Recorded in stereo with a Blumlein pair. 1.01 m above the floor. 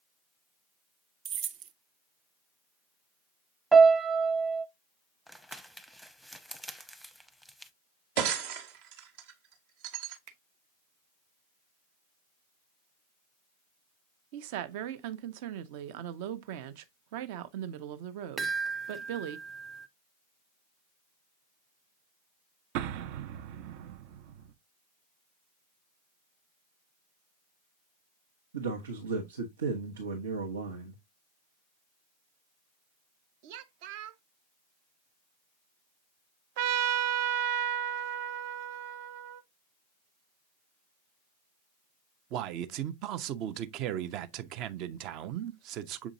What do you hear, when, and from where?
1.2 s keys jangling: 30° right, 0.7 m
3.7 s a piano: 10° right, 1.1 m
5.3 s crumpling: straight ahead, 0.9 m
8.2 s breaking glass: 55° right, 1.3 m
10.3 s a finger snap: 45° right, 1.0 m
14.3 s a woman speaking: 50° right, 0.9 m
18.4 s a chime: 10° right, 0.6 m
22.8 s an explosion: 45° right, 0.7 m
28.5 s a man speaking: 70° right, 1.2 m
33.4 s a woman speaking: 45° right, 0.9 m
36.6 s a trumpet: 50° right, 0.9 m
42.3 s a man speaking: 40° right, 0.8 m